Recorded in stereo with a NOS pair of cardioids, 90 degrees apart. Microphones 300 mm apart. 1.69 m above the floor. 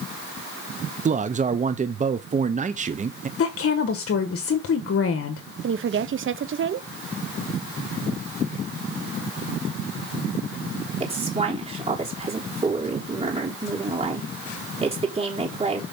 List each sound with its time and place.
1.1 s a man speaking: 25° right, 0.8 m
3.4 s a woman speaking: 50° left, 1.5 m
5.6 s a woman speaking: 40° right, 1.1 m
11.0 s a woman speaking: 20° right, 3.5 m